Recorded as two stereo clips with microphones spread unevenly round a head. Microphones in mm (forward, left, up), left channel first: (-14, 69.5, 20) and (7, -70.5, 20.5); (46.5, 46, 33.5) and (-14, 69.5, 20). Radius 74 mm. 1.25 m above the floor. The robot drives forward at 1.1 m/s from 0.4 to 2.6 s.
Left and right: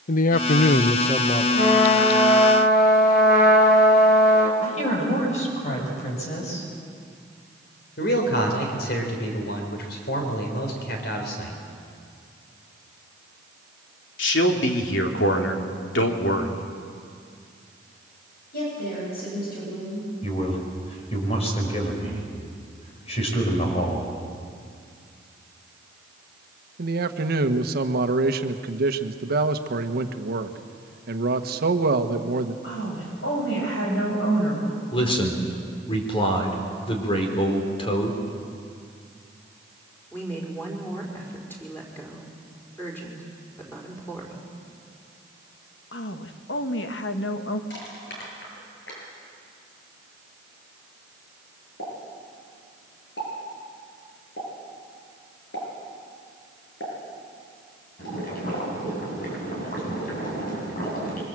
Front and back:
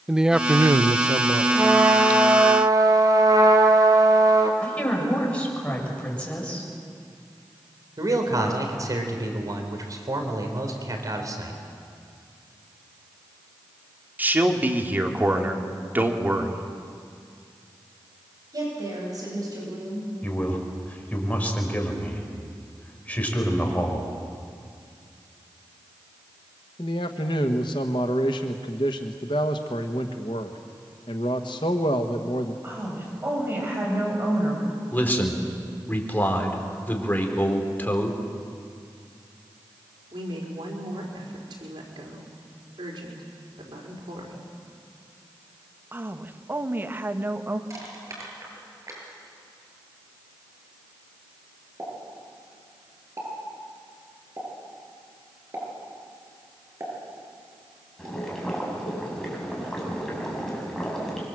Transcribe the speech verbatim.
In the afternoon the "I hear a horse," cried the princess. The real cause I consider to be the one which was formerly most kept out of sight. She'll be here, Coroner. Don't worry. Get there, said Mister Bloom. You will. You must think ill of me. She stood in the hall. In the afternoon, with some moderation of conditions, the ballast party went to work, and wrought so well that more than "Oh, if only it had no owner!" "Listen," replied the great old toad. We made one more effort to be let go, urgent but not imploring. "Oh, if only it had no owner!"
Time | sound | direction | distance
0.1 | a man speaking | 90° left | 0.5 m
1.6 | a trumpet | 105° left | 2.5 m
4.6 | a woman speaking | 50° left | 7.5 m
8.0 | a man speaking | 120° left | 4 m
14.2 | a man speaking | 95° left | 2.5 m
18.5 | a woman speaking | 130° left | 9 m
20.2 | a man speaking | 45° left | 5 m
26.8 | a man speaking | 55° right | 1.3 m
32.6 | a woman speaking | 100° left | 8.5 m
34.9 | a man speaking | 40° left | 4 m
40.1 | a woman speaking | 175° left | 4.5 m
45.9 | a woman speaking | 100° left | 1.5 m
47.7 | crushing | 115° left | 8 m
51.8 | a pop | 110° left | 8.5 m
58.0 | boiling | 60° left | 7 m